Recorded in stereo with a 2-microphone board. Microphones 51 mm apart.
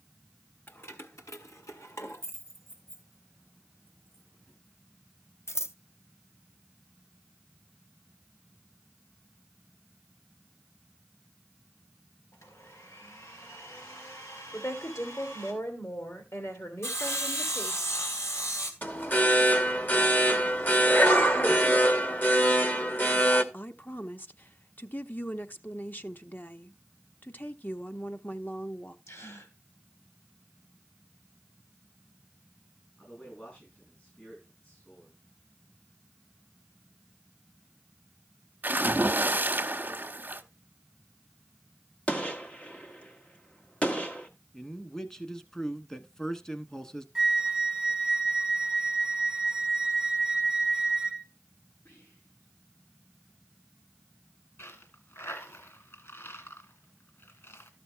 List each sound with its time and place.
0.7 s keys jangling: 40° left (ahead or behind), 1.2 m
5.5 s scissors: 55° left (ahead or behind), 0.7 m
12.3 s a blender: 80° left, 4.5 m
14.5 s a woman speaking: 65° left (ahead or behind), 2.5 m
16.8 s sawing: 55° left (ahead or behind), 2.5 m
18.8 s an alarm: 35° left (ahead or behind), 1.0 m
23.5 s a woman speaking: 35° left (ahead or behind), 0.7 m
29.1 s a gasp: 65° left (ahead or behind), 2.5 m
33.0 s a man speaking: 30° left (ahead or behind), 7.5 m
38.6 s a splash: 30° right (ahead or behind), 0.9 m
42.1 s a gunshot: 25° left (ahead or behind), 1.4 m
44.5 s a man speaking: 10° left (ahead or behind), 1.1 m
47.1 s a flute: 15° right (ahead or behind), 0.9 m
51.9 s whispering: 50° left (ahead or behind), 5.5 m
54.6 s a dropped coin: 50° left (ahead or behind), 2 m